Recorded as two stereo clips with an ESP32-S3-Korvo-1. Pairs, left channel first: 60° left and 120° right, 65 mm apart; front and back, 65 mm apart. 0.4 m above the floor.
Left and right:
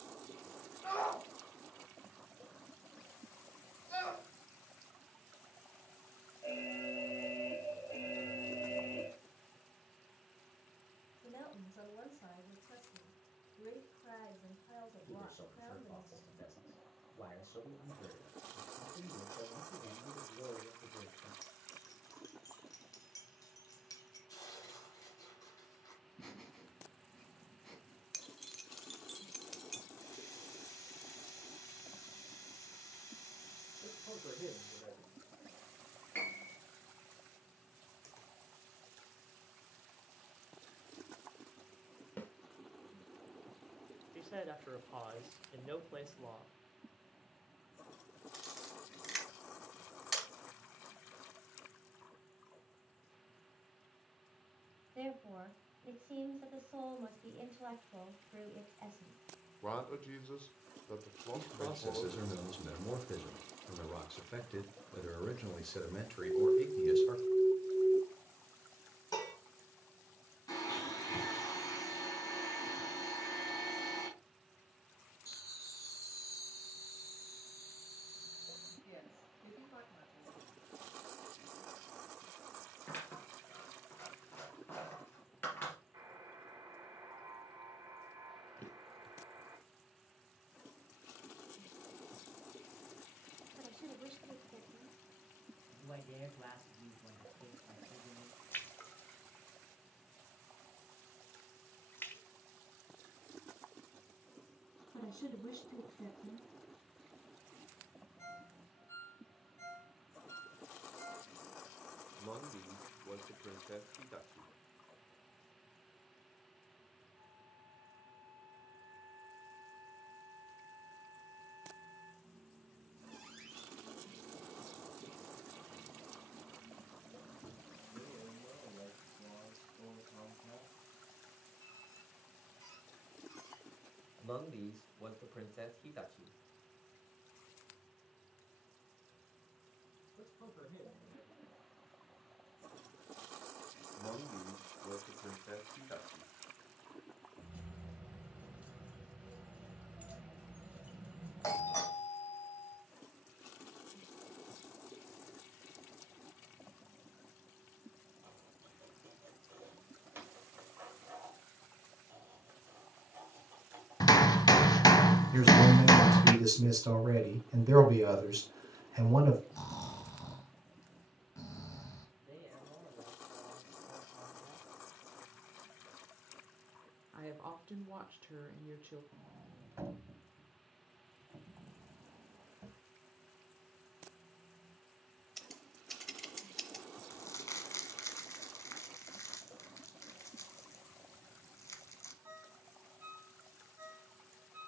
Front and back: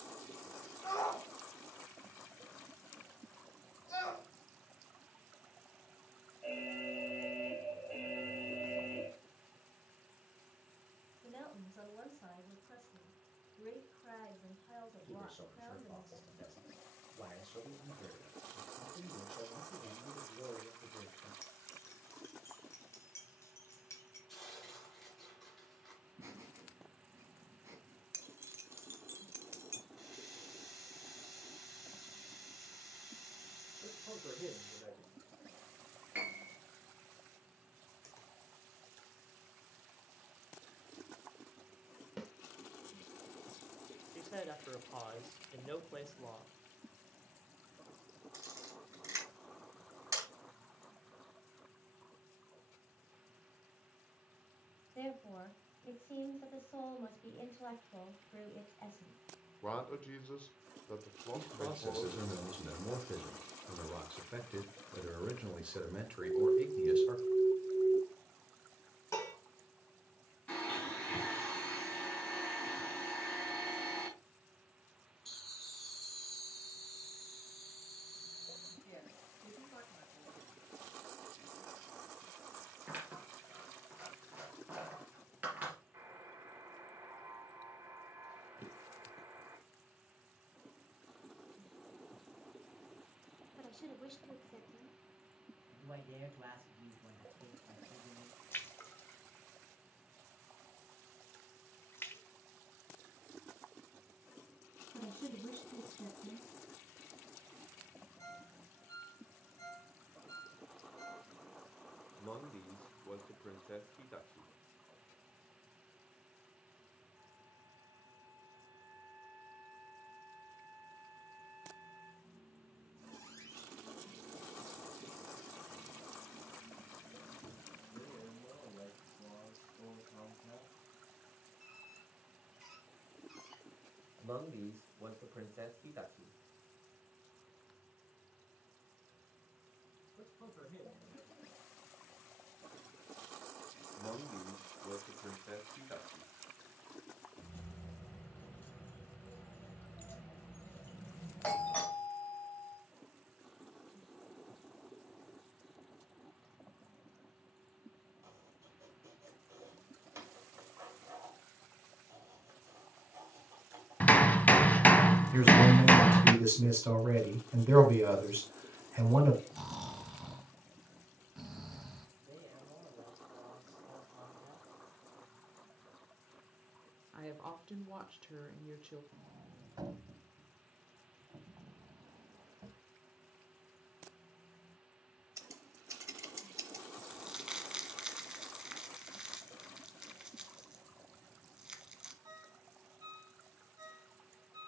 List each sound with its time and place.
0.8 s a shout: straight ahead, 2.5 m
6.4 s an alarm: 85° left, 2.5 m
11.2 s a woman speaking: 80° left, 3 m
15.0 s a man speaking: 85° left, 2 m
21.4 s keys jangling: 40° left, 1.4 m
24.3 s tearing paper: 85° left, 4 m
26.0 s laughter: 145° left, 3.5 m
28.1 s keys jangling: 150° left, 0.7 m
29.9 s a running tap: 95° left, 4 m
33.8 s a man speaking: 110° left, 3 m
36.1 s a piano: 115° left, 4.5 m
38.0 s a finger snap: 30° left, 2 m
42.2 s a snare drum: 95° left, 0.9 m
44.1 s a man speaking: 70° right, 0.8 m
48.3 s a camera shutter: 150° left, 3 m
55.0 s a woman speaking: 50° right, 2.5 m
59.6 s a man speaking: 25° left, 1.1 m
61.3 s a man speaking: 140° left, 1.2 m
66.2 s an alarm: 10° right, 0.8 m
69.1 s dishes clattering: 40° left, 3 m
70.5 s a blender: 70° left, 4.5 m
75.2 s laughter: 85° left, 3.5 m
78.8 s a woman speaking: 30° left, 2.5 m
82.9 s scissors: 115° left, 3 m
85.9 s a buzzer: 145° right, 3 m
88.6 s a drawer: 125° left, 5 m
93.6 s a woman speaking: 75° right, 0.9 m
95.7 s a man speaking: 130° left, 3 m
98.5 s a splash: 25° left, 0.9 m
104.9 s a woman speaking: 50° left, 4.5 m
108.2 s a ringtone: 15° left, 1.8 m
112.2 s a man speaking: 10° right, 0.9 m
117.2 s a flute: 135° right, 1.6 m
122.2 s a squeak: 35° right, 3 m
127.8 s a man speaking: 45° left, 4.5 m
131.6 s a squeak: 95° left, 3.5 m
134.2 s a man speaking: 140° left, 1.7 m
140.2 s a man speaking: 65° left, 4 m
143.9 s a man speaking: 110° left, 2.5 m
147.4 s keys jangling: 55° right, 1.3 m
151.4 s a doorbell: 60° left, 2 m
158.2 s chopping: 165° right, 1.9 m
164.0 s hammering: 65° left, 0.5 m
165.3 s a man speaking: 135° right, 2.5 m
169.5 s snoring: 95° left, 1.7 m
172.2 s a man speaking: 175° right, 3 m
177.1 s a woman speaking: 125° right, 0.8 m
179.1 s a sliding door: 170° right, 0.7 m
185.4 s scissors: 150° left, 0.8 m
187.1 s crumpling: 100° left, 1.0 m
192.2 s a ringtone: 175° right, 1.7 m